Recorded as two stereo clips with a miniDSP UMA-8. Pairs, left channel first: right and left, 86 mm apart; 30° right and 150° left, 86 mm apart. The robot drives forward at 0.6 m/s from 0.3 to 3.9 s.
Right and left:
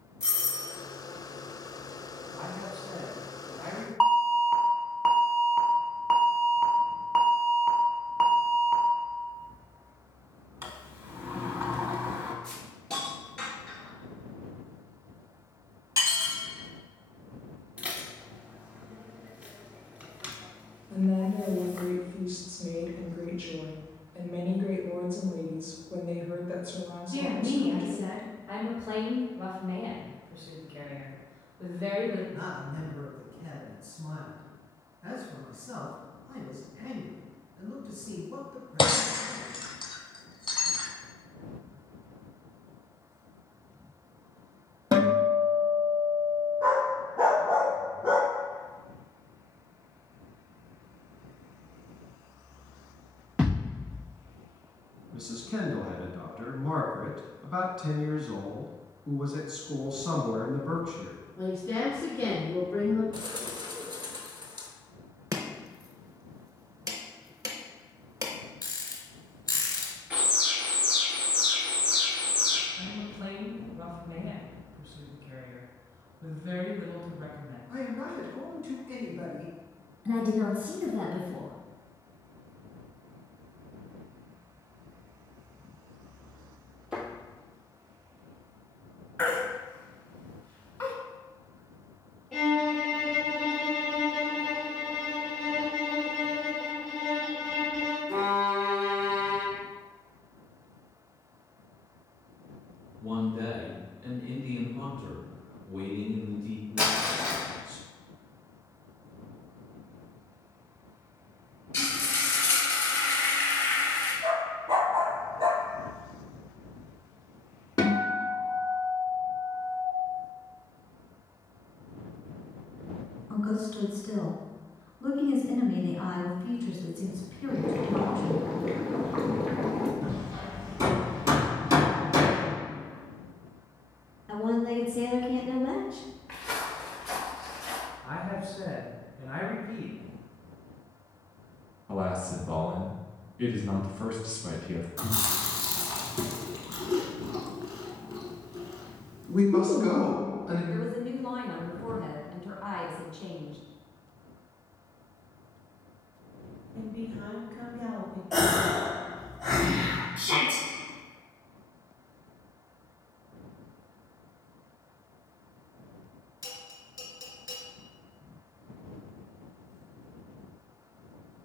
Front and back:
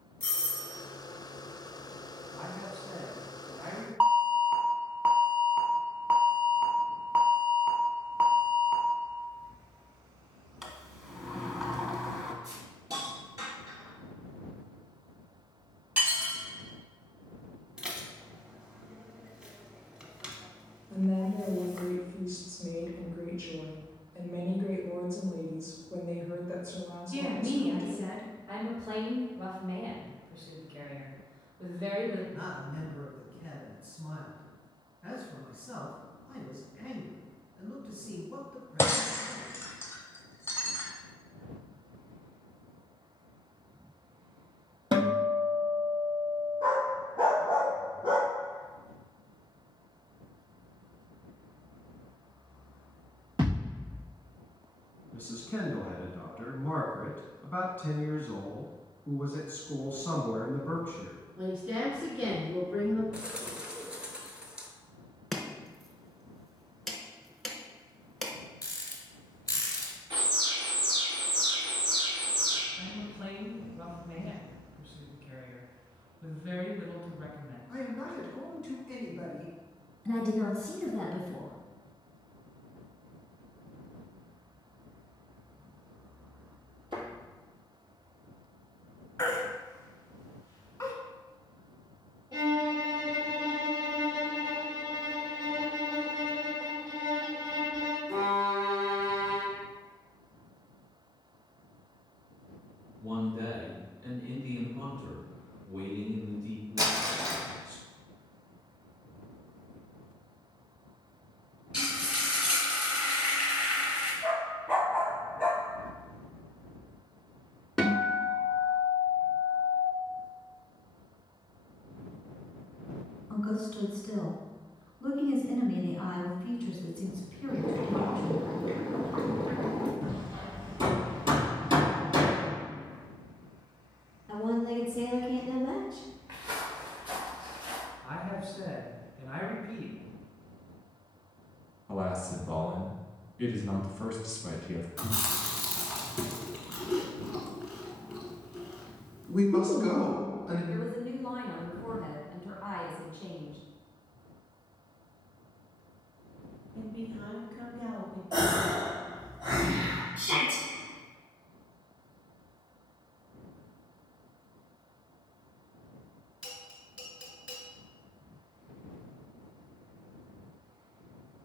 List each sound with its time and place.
0.2 s a doorbell: 30° left, 1.9 m; by 0.7 s 35° left, 1.8 m
2.3 s a man speaking: 10° left, 1.1 m; by 3.9 s 170° left, 1.1 m
4.0 s an alarm: 165° right, 0.9 m
10.6 s a sliding door: 65° left, 0.7 m
12.4 s a hiss: 170° right, 1.5 m
16.0 s dishes clattering: 85° left, 1.1 m
17.8 s dishes clattering: 90° left, 0.7 m
20.9 s a woman speaking: 130° left, 1.8 m
27.1 s a woman speaking: 80° left, 1.4 m
28.5 s a woman speaking: 140° left, 1.9 m
32.3 s a man speaking: 85° left, 1.8 m
38.8 s breaking glass: 90° right, 0.8 m
44.9 s a guitar: 130° left, 1.5 m
46.6 s a dog barking: 165° left, 1.9 m
53.4 s a thud: 170° left, 1.6 m
55.1 s a man speaking: 15° left, 1.1 m
61.4 s a woman speaking: 145° right, 1.9 m
63.1 s a bird: 70° left, 0.7 m
65.3 s chopping: 55° left, 0.6 m
68.6 s a rattle: 65° right, 1.0 m
70.1 s an alarm: 170° left, 1.7 m
72.8 s a woman speaking: 85° left, 1.5 m
77.7 s a man speaking: 75° left, 1.7 m
80.0 s a woman speaking: 45° left, 1.3 m
86.9 s a thud: 170° left, 1.8 m
89.2 s a baby crying: 50° right, 0.9 m
92.3 s a violin: 170° right, 1.5 m
98.1 s a violin: 130° left, 0.9 m
103.0 s a man speaking: 135° left, 1.8 m
106.8 s crumpling: 165° left, 2.0 m
111.7 s frying: 140° right, 1.8 m
114.2 s a dog barking: 70° left, 1.0 m
117.8 s a guitar: 115° right, 0.9 m
123.3 s a woman speaking: 95° right, 1.5 m
127.5 s boiling: 175° left, 1.3 m
130.0 s hammering: 140° left, 1.9 m
134.3 s a woman speaking: 165° left, 1.8 m
136.3 s footsteps: 170° right, 1.9 m; by 137.9 s 175° left, 2.5 m
138.0 s a man speaking: 115° right, 1.8 m
141.9 s a man speaking: 65° left, 1.1 m
145.0 s chewing: 60° left, 1.2 m
149.3 s a woman speaking: 100° right, 1.0 m
150.7 s a woman speaking: 30° right, 1.1 m
156.7 s a woman speaking: 140° left, 2.0 m
158.3 s a gasp: straight behind, 1.8 m
160.2 s a shout: 110° left, 1.3 m
166.4 s a bell: 70° left, 1.2 m